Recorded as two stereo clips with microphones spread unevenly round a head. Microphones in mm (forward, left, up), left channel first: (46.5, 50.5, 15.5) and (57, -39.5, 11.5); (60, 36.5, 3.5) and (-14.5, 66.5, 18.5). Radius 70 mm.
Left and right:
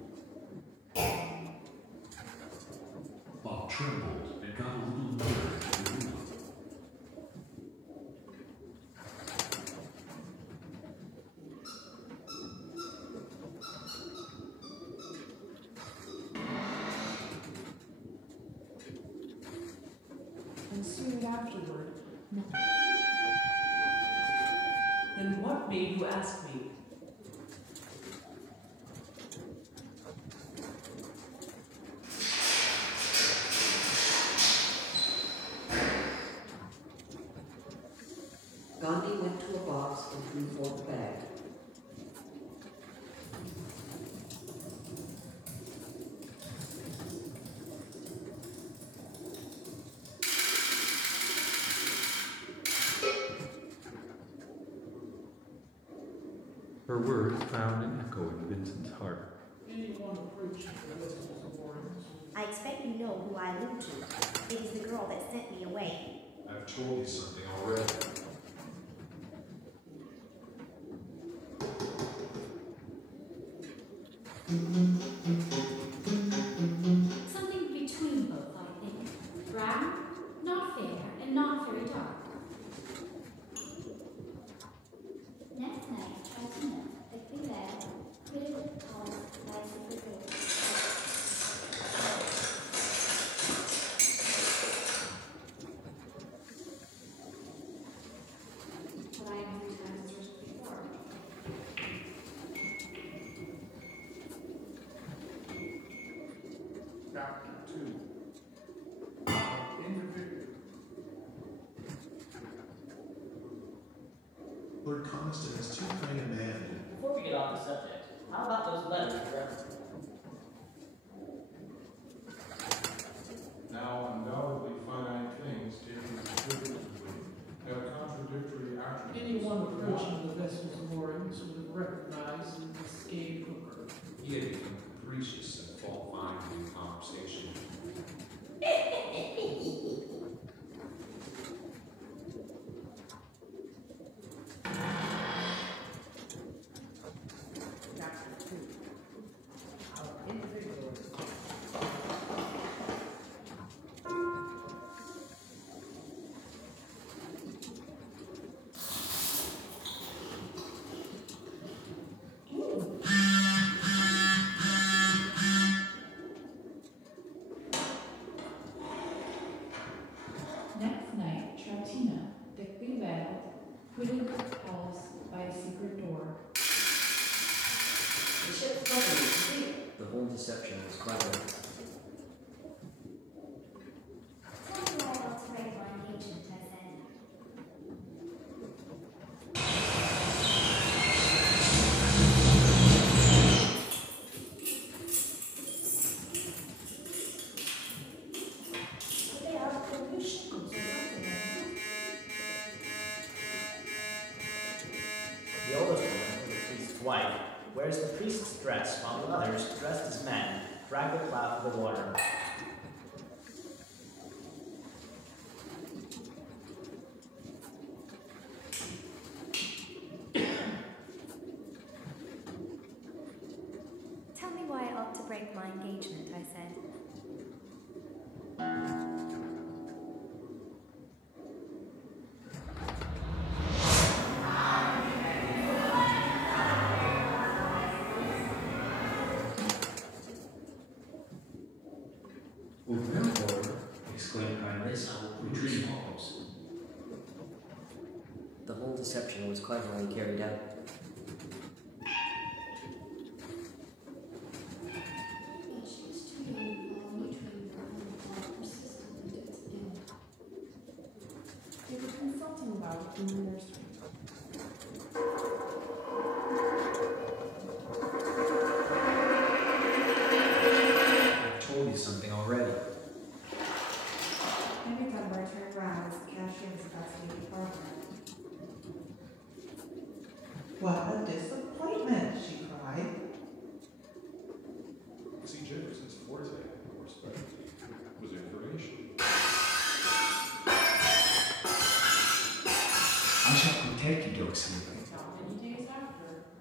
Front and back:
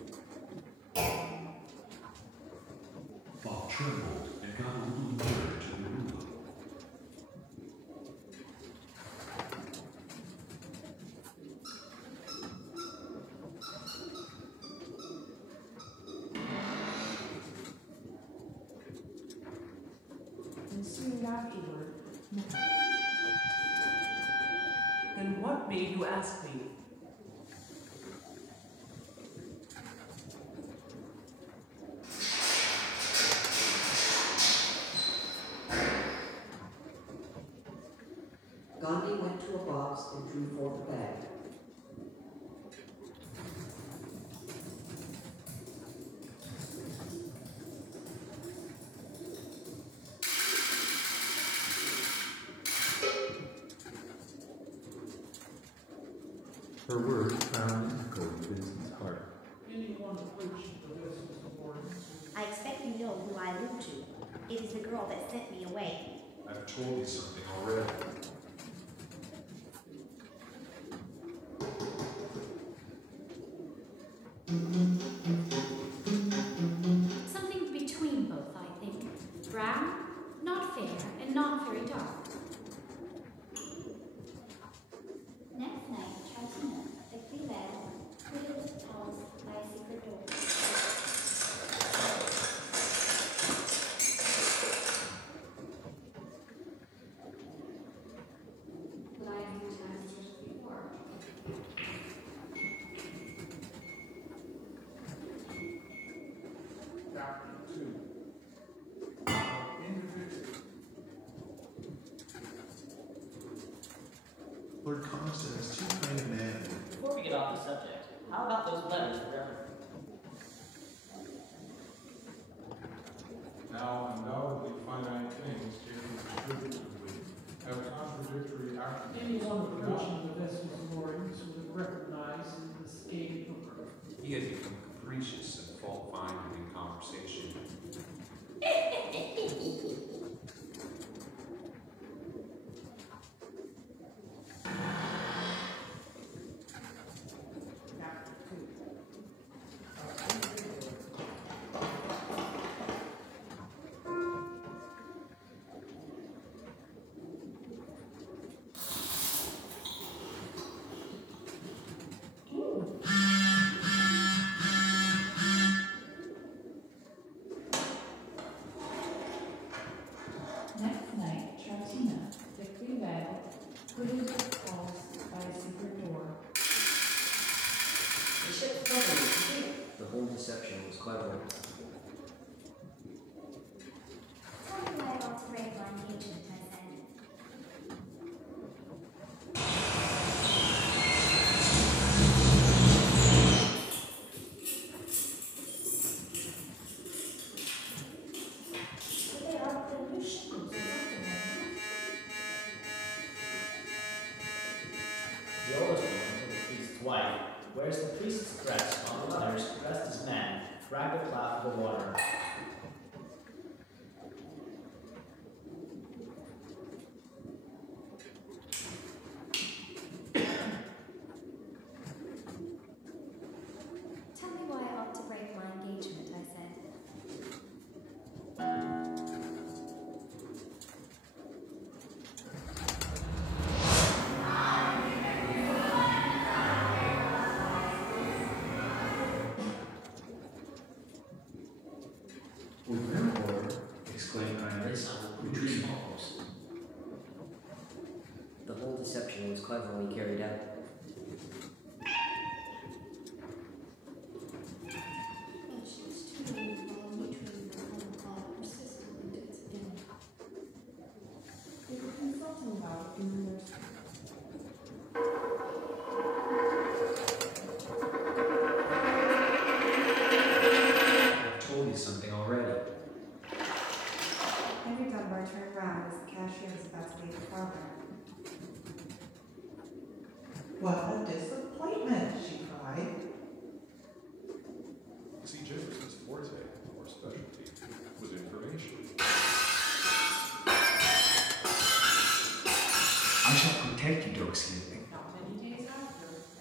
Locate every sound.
0.9 s a clunk: 125° left, 1.4 m
3.4 s a man speaking: 175° right, 0.6 m
5.2 s a gunshot: 110° left, 1.3 m
11.6 s a squeak: 135° left, 1.7 m
16.4 s a cupboard door: straight behind, 0.5 m
20.7 s a woman speaking: 65° right, 0.7 m
22.5 s a trumpet: 25° right, 0.5 m
25.1 s a woman speaking: 90° left, 1.1 m
32.0 s crushing: 130° right, 1.0 m
38.8 s a woman speaking: 60° right, 1.6 m
43.2 s typing on a keyboard: 60° right, 1.3 m
50.2 s a camera shutter: 65° right, 1.9 m
53.0 s a cowbell: 165° left, 0.6 m
56.9 s a man speaking: 20° left, 0.7 m
59.7 s a man speaking: 175° right, 0.9 m
62.3 s a woman speaking: 110° right, 0.5 m
66.5 s a man speaking: 110° left, 1.8 m
71.5 s tapping: 50° right, 1.2 m
74.5 s a guitar: 160° left, 1.3 m
77.3 s a woman speaking: 65° left, 0.7 m
83.6 s dishes clattering: 95° left, 1.3 m
85.5 s a woman speaking: 140° left, 1.7 m
90.3 s keys jangling: 110° left, 0.7 m
94.0 s dishes clattering: 80° right, 0.6 m
99.2 s a woman speaking: 40° right, 1.7 m
101.1 s a microwave: 80° right, 2.0 m
107.1 s a man speaking: 60° right, 1.1 m
109.3 s a thud: 110° left, 1.1 m
114.8 s a man speaking: 80° left, 0.7 m
116.9 s a man speaking: 150° left, 0.9 m
123.7 s a man speaking: 115° left, 2 m
129.1 s a man speaking: 60° right, 1.5 m
134.2 s a man speaking: 90° left, 1.0 m
138.6 s laughter: 140° left, 1.1 m
144.7 s a cupboard door: 5° right, 0.9 m
148.0 s a man speaking: 55° right, 0.5 m
151.1 s running footsteps: straight ahead, 1.5 m; by 153.0 s 125° left, 1.2 m
154.0 s a piano: 50° right, 1.2 m
158.7 s chewing: straight behind, 1.2 m
162.9 s a phone buzzing: 60° right, 1.2 m
167.6 s keys jangling: 105° left, 0.7 m
170.7 s a woman speaking: 80° right, 1.6 m
176.6 s a camera shutter: straight behind, 0.7 m
178.4 s a man speaking: 120° left, 2 m
180.0 s a man speaking: 105° right, 0.6 m
181.5 s a finger snap: 75° left, 0.6 m
184.6 s a woman speaking: 140° left, 1.3 m
189.6 s a bird: 25° left, 1.0 m
193.8 s keys jangling: 35° right, 1.6 m
199.3 s a woman speaking: 85° right, 1.2 m
200.7 s an alarm clock: 115° right, 0.8 m
205.7 s a man speaking: 20° right, 1.1 m
212.1 s a clink: 140° right, 0.6 m
218.7 s a finger snap: 170° left, 0.7 m
220.3 s a cough: 110° left, 0.8 m
224.3 s a woman speaking: 20° right, 0.5 m
228.6 s a guitar: 110° right, 0.5 m
232.6 s a whoosh: 70° right, 1.8 m
234.1 s singing: 155° right, 1.1 m
239.6 s a snare drum: 55° right, 1.2 m
242.9 s a man speaking: 135° left, 1.1 m
244.8 s a man speaking: 120° left, 1.9 m
248.7 s a man speaking: 65° right, 0.5 m
252.0 s a cat meowing: 85° left, 0.7 m
255.7 s a woman speaking: 90° left, 1.4 m
261.9 s a woman speaking: 65° right, 0.6 m
265.1 s a dropped coin: 75° left, 0.5 m
271.4 s a man speaking: 45° right, 0.8 m
273.4 s a splash: 85° left, 0.6 m
274.8 s a woman speaking: 125° left, 0.8 m
280.8 s a woman speaking: 100° right, 0.8 m
285.4 s a man speaking: 125° left, 0.7 m
289.2 s breaking glass: 90° left, 1.0 m
293.4 s a man speaking: 80° left, 1.1 m
295.1 s a woman speaking: 120° left, 1.1 m